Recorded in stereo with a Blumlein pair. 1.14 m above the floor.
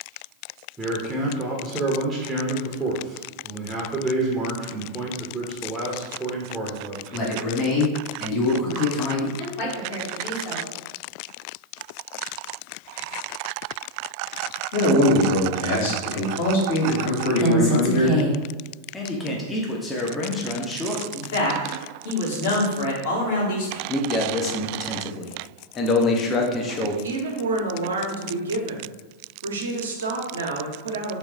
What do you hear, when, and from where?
0.8 s a man speaking: 10° right, 0.8 m
7.1 s a man speaking: 20° left, 1.4 m
9.4 s a woman speaking: 45° left, 1.5 m
14.7 s a man speaking: 45° left, 1.3 m
17.4 s a woman speaking: 20° left, 1.4 m
18.9 s a man speaking: 15° left, 0.8 m
21.1 s a man speaking: 50° left, 1.6 m
23.9 s a man speaking: 25° left, 0.7 m
27.0 s a woman speaking: 65° right, 0.8 m